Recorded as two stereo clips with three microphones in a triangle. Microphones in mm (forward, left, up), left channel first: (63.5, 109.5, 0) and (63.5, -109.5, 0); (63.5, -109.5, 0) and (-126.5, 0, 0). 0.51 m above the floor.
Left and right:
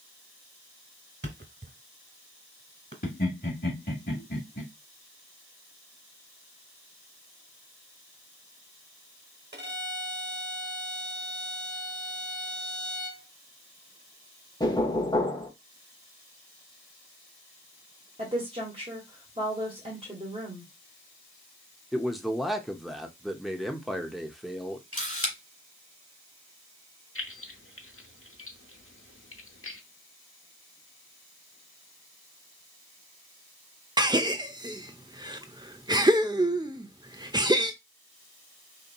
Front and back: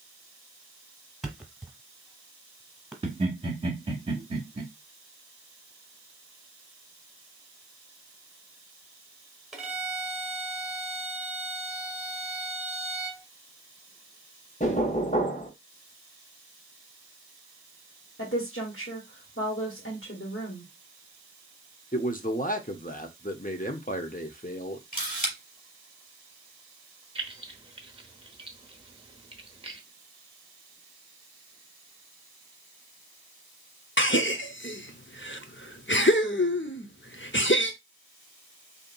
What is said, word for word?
At this juncture, Baldos entered the room. It was the lack of that that made Empire Day fail.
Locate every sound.
1.2 s a thud: 120° right, 1.4 m
3.0 s laughter: 100° left, 1.3 m
9.5 s a violin: 120° right, 1.3 m
14.6 s knocking: 20° left, 1.0 m
18.2 s a woman speaking: 30° right, 1.7 m
21.9 s a man speaking: straight ahead, 0.9 m
24.9 s a camera shutter: 85° right, 4 m
27.1 s keys jangling: 90° left, 0.9 m
34.0 s a gasp: 20° right, 0.7 m